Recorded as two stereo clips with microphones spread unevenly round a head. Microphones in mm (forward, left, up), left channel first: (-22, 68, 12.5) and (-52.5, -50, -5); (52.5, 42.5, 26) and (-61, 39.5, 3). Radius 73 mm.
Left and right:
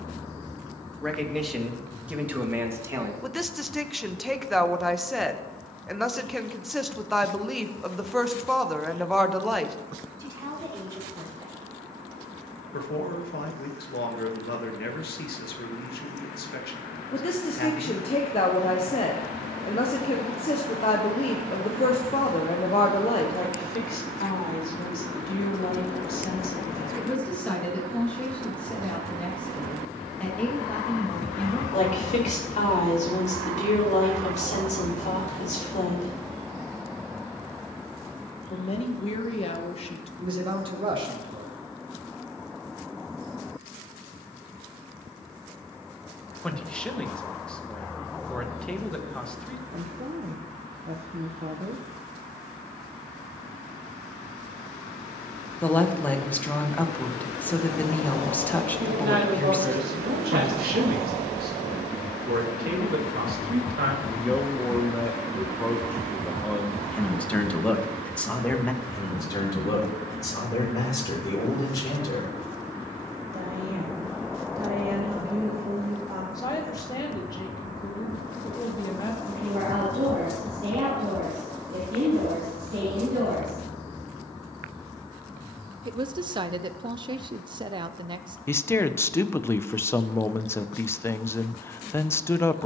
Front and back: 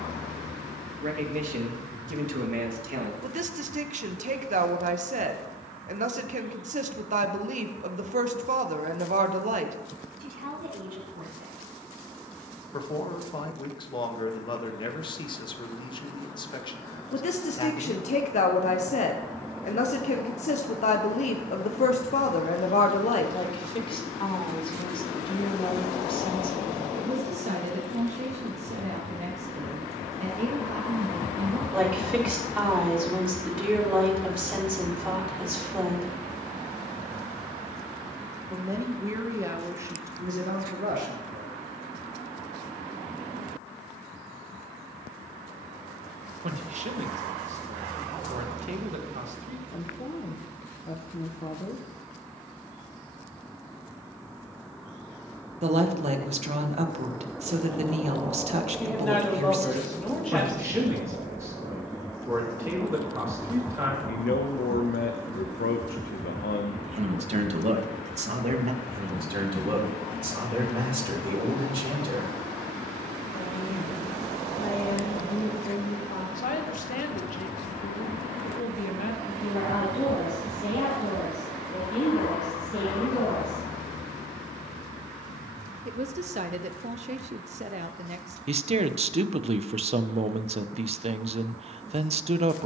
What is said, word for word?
recognition given to a man's talent. With this distinction take thou what I said, and thus it can consist with thy belief of the first Father and of our delight. To tell the age of birthday. For four or five weeks longer the mother never ceases her leisurely inspection. With this distinction Happy. Take thou what I said, and thus it can consist with thy belief of the first Father and of our delight. Like fixed eyes once the dear mother at sunset. It was decided that Planchet should set out the next day at eight o'clock in the morning and walk. Like fixed eyes once the dear light of sense and thought has fled. For many weary hours she was about to rush. Twenty shillings, for a table that cost three and five. After your father. The left leg was drawn upward, so that the kneel was touched before it pierced it. Twenty shillings, for a table that cost three times. The young warrior approached to the hut. Animals turned to look and saw their ma Animals turned to look and saw their master, the old enchanter. I understand it, James. It will be a matter. If you are outdoors, stay outdoors. If indoors, stay indoors. It was decided that Planchet should set out the next. He stared stupidly for some moments at these things, and then stood up.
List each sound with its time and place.
1.0 s a man speaking: 160° left, 2.5 m; by 3.1 s 170° right, 2.0 m
3.2 s a woman speaking: 165° left, 1.1 m
10.2 s a woman speaking: 165° right, 5 m
12.7 s a man speaking: 50° left, 1.5 m
17.1 s a woman speaking: 20° left, 0.8 m
23.3 s a woman speaking: 45° left, 2.5 m
26.9 s a woman speaking: 155° left, 2.5 m
31.7 s a woman speaking: 105° left, 4.5 m
38.5 s a woman speaking: 115° left, 1.6 m
40.2 s a man speaking: 155° right, 2.5 m
46.4 s a man speaking: 160° left, 1.6 m
49.7 s a woman speaking: 50° right, 0.8 m
55.6 s a woman speaking: 150° left, 1.5 m
58.8 s a woman speaking: 85° right, 2.5 m
60.3 s a man speaking: 100° right, 2.5 m
64.1 s a man speaking: 10° right, 0.8 m
66.8 s a man speaking: 155° left, 1.7 m
68.8 s a man speaking: 130° left, 5.5 m
73.3 s a woman speaking: 35° right, 2.5 m
76.3 s a woman speaking: 10° left, 1.3 m
79.3 s a woman speaking: 45° right, 3.5 m
85.8 s a woman speaking: 150° right, 0.6 m
88.5 s a man speaking: 150° left, 0.6 m